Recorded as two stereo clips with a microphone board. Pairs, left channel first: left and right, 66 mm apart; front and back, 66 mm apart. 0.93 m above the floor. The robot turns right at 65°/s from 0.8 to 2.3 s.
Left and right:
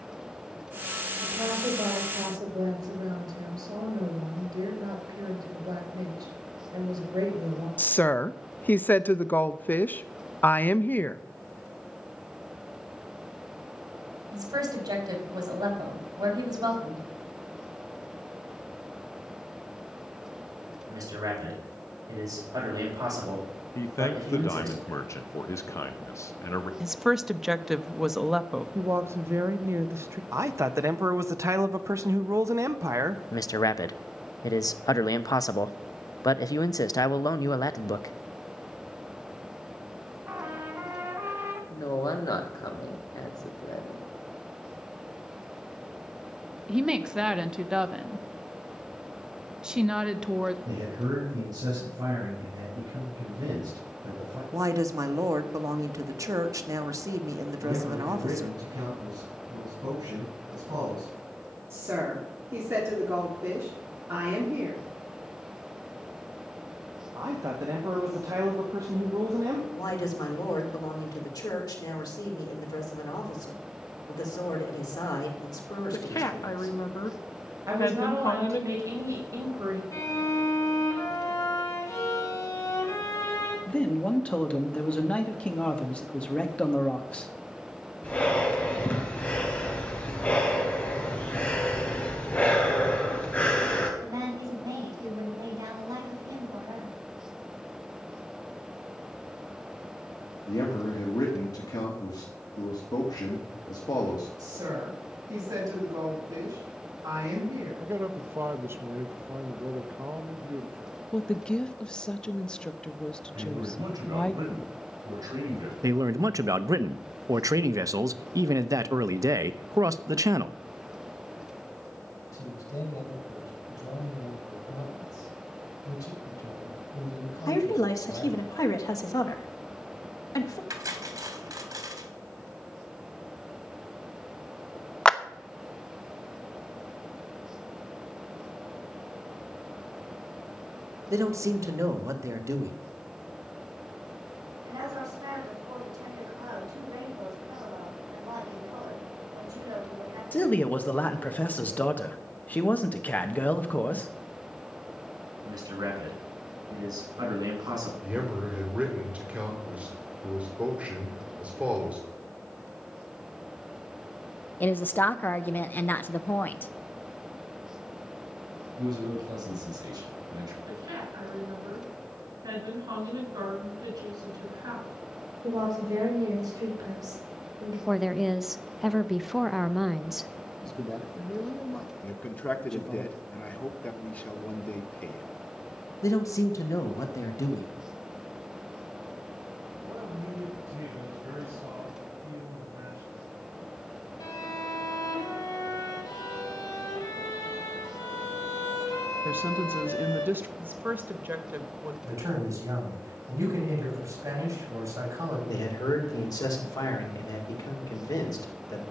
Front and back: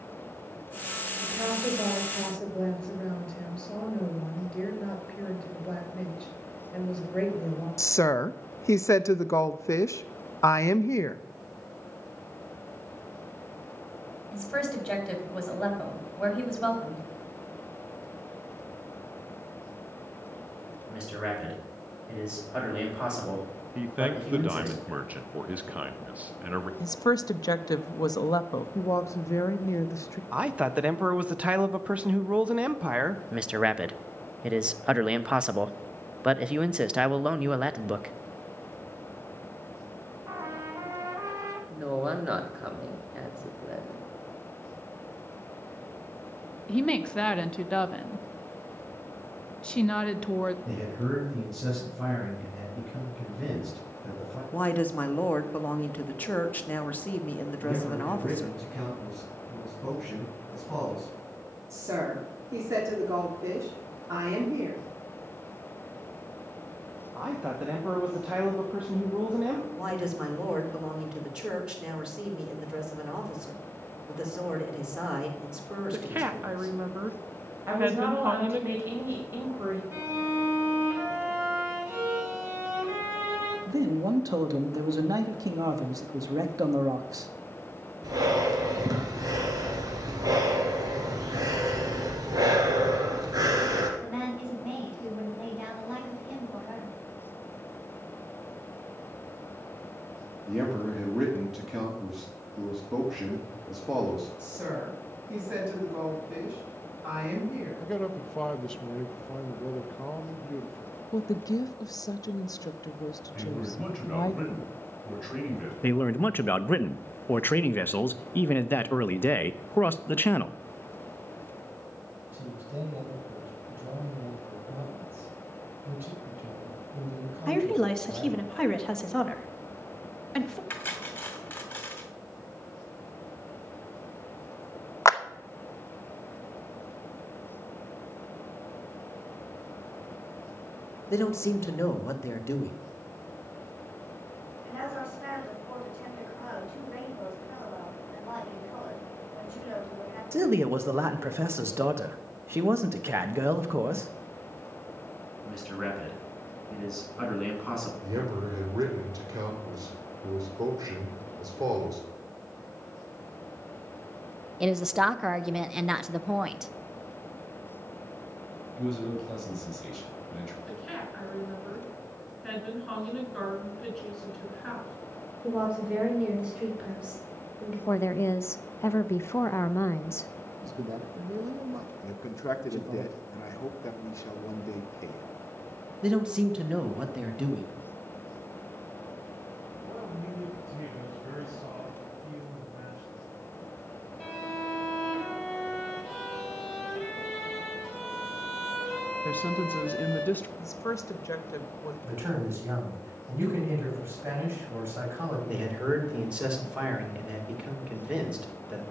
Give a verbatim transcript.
Prophet by Apostle glad surrounds him, saw no one, he dared not peer into the black niche, and was greatly alarmed. Sir, he said to the goldfish, I am here. His first objective was Aleppo, where he was welcomed. Mister Rapid, it is utterly impossible. He thanked the diamond merchant for his kindness. and a His first objective was Aleppo. He walks very near the street. I thought that emperor was the title of a person who rules an empire. Mister Rapid, it is utterly impossible. But if you insist, I will loan you a Latin book. No, I'm not coming, answered Levin. He makes that into Dovin. She nodded toward... They had heard the incessant firing and had become convinced that the fight... Why does my lord, belonging to the church, now receive me in the dress of an officer? To Count Mosposion as follows. Sir, he said to the goldfish, I am here. I thought that emperor was the title of a person who rules an empire. Why does my lord, belonging to the church, now receive me in the dress of an officer, with a sword at his side and spurs to his cat, I remembered. I was not allowed to make any inquiry. Then one told him there was a knight of King Arthur's that was wrecked on the rocks. The man isn't made who would lay down the life of him forever. The emperor had written to Count Mosposion as follows. Sir, he said to the goldfish, I am here. I got up at five this morning to find the weather calm and beautiful. What the gift of such an instructor was to Joseph. They learned much about Britain, or trading vessels, even at that early day, crossed the Channel. I realized that even a pirate has his honor. And they don't seem to know what they are doing. And as our spans before the tender cloud, two rainbows parallel and like in color, when Juno to the heaven. Sylvia was the Latin professor's daughter. She wasn't a cad girl, of course. Mister Rapid, it is utterly impossible. The emperor had written to Count Mosposion as follows. It is a stock argument and not to the point. It was a real pleasant sensation. The cat, I remember, had been hung in a garden adjacent to the house. He walks very near the street post. For there is, ever before our minds. He's been at it for nearly a month. We have contracted a debt, and I hope that we shall one day pay it. They don't seem to know what they are doing. Well-kneaded potatoes, very soft, peeled and mashed. Their sentences in the district. His first objective was... The term is young, and you can enter for Spanish or psychology. They had heard the incessant firing and had become convinced that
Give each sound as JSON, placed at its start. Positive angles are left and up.
{"t": 1.2, "sound": "a woman speaking", "azimuth_deg": -150, "distance_m": 4.5}
{"t": 7.8, "sound": "a woman speaking", "azimuth_deg": 30, "distance_m": 0.5}
{"t": 14.3, "sound": "a woman speaking", "azimuth_deg": -80, "distance_m": 4.0}
{"t": 20.9, "sound": "a man speaking", "azimuth_deg": -105, "distance_m": 4.5}
{"t": 23.8, "sound": "a man speaking", "azimuth_deg": 120, "distance_m": 0.8}
{"t": 26.8, "sound": "a woman speaking", "azimuth_deg": -5, "distance_m": 0.7}
{"t": 28.8, "sound": "a woman speaking", "azimuth_deg": -40, "distance_m": 0.9}
{"t": 30.3, "sound": "a man speaking", "azimuth_deg": -115, "distance_m": 0.9}
{"t": 33.3, "sound": "a man speaking", "azimuth_deg": 105, "distance_m": 0.6}
{"t": 40.3, "sound": "a trumpet", "azimuth_deg": -140, "distance_m": 1.9}
{"t": 41.7, "sound": "a woman speaking", "azimuth_deg": 105, "distance_m": 2.0}
{"t": 46.7, "sound": "a woman speaking", "azimuth_deg": -35, "distance_m": 0.7}
{"t": 50.6, "sound": "a man speaking", "azimuth_deg": -85, "distance_m": 6.0}
{"t": 54.5, "sound": "a woman speaking", "azimuth_deg": -65, "distance_m": 1.2}
{"t": 57.6, "sound": "a man speaking", "azimuth_deg": -85, "distance_m": 6.5}
{"t": 61.7, "sound": "a woman speaking", "azimuth_deg": -135, "distance_m": 2.5}
{"t": 67.2, "sound": "a man speaking", "azimuth_deg": -110, "distance_m": 1.8}
{"t": 69.8, "sound": "a woman speaking", "azimuth_deg": 105, "distance_m": 3.0}
{"t": 75.9, "sound": "a woman speaking", "azimuth_deg": 125, "distance_m": 1.3}
{"t": 77.7, "sound": "a woman speaking", "azimuth_deg": -125, "distance_m": 5.0}
{"t": 79.9, "sound": "a violin", "azimuth_deg": 120, "distance_m": 4.0}
{"t": 83.7, "sound": "a man speaking", "azimuth_deg": 160, "distance_m": 1.6}
{"t": 88.0, "sound": "breathing", "azimuth_deg": 155, "distance_m": 3.0}
{"t": 94.0, "sound": "a woman speaking", "azimuth_deg": -105, "distance_m": 5.5}
{"t": 100.5, "sound": "a man speaking", "azimuth_deg": 95, "distance_m": 2.0}
{"t": 104.4, "sound": "a woman speaking", "azimuth_deg": -110, "distance_m": 5.0}
{"t": 107.8, "sound": "a man speaking", "azimuth_deg": -75, "distance_m": 1.1}
{"t": 111.1, "sound": "a woman speaking", "azimuth_deg": 15, "distance_m": 0.7}
{"t": 113.3, "sound": "a man speaking", "azimuth_deg": -90, "distance_m": 5.5}
{"t": 115.8, "sound": "a man speaking", "azimuth_deg": -60, "distance_m": 0.6}
{"t": 122.3, "sound": "a man speaking", "azimuth_deg": 120, "distance_m": 4.5}
{"t": 127.5, "sound": "a woman speaking", "azimuth_deg": 80, "distance_m": 1.3}
{"t": 130.7, "sound": "cutlery clinking", "azimuth_deg": -65, "distance_m": 2.0}
{"t": 135.1, "sound": "a clap", "azimuth_deg": 15, "distance_m": 0.6}
{"t": 141.1, "sound": "a man speaking", "azimuth_deg": -50, "distance_m": 1.3}
{"t": 144.6, "sound": "a woman speaking", "azimuth_deg": -105, "distance_m": 7.5}
{"t": 150.3, "sound": "a man speaking", "azimuth_deg": 145, "distance_m": 1.2}
{"t": 155.4, "sound": "a man speaking", "azimuth_deg": -90, "distance_m": 8.0}
{"t": 158.0, "sound": "a man speaking", "azimuth_deg": -160, "distance_m": 4.0}
{"t": 164.6, "sound": "a woman speaking", "azimuth_deg": 105, "distance_m": 0.5}
{"t": 168.8, "sound": "a man speaking", "azimuth_deg": -90, "distance_m": 6.0}
{"t": 170.7, "sound": "a woman speaking", "azimuth_deg": -85, "distance_m": 7.0}
{"t": 175.4, "sound": "a woman speaking", "azimuth_deg": -105, "distance_m": 3.0}
{"t": 177.9, "sound": "a woman speaking", "azimuth_deg": -5, "distance_m": 0.6}
{"t": 180.6, "sound": "a man speaking", "azimuth_deg": 170, "distance_m": 1.4}
{"t": 182.0, "sound": "a man speaking", "azimuth_deg": 30, "distance_m": 1.1}
{"t": 186.0, "sound": "a man speaking", "azimuth_deg": 105, "distance_m": 1.3}
{"t": 189.8, "sound": "a man speaking", "azimuth_deg": -135, "distance_m": 5.5}
{"t": 194.2, "sound": "a violin", "azimuth_deg": 90, "distance_m": 3.5}
{"t": 199.2, "sound": "a woman speaking", "azimuth_deg": -45, "distance_m": 0.8}
{"t": 200.6, "sound": "a woman speaking", "azimuth_deg": -30, "distance_m": 1.2}
{"t": 202.0, "sound": "a man speaking", "azimuth_deg": -125, "distance_m": 7.0}
{"t": 205.5, "sound": "a man speaking", "azimuth_deg": 105, "distance_m": 3.0}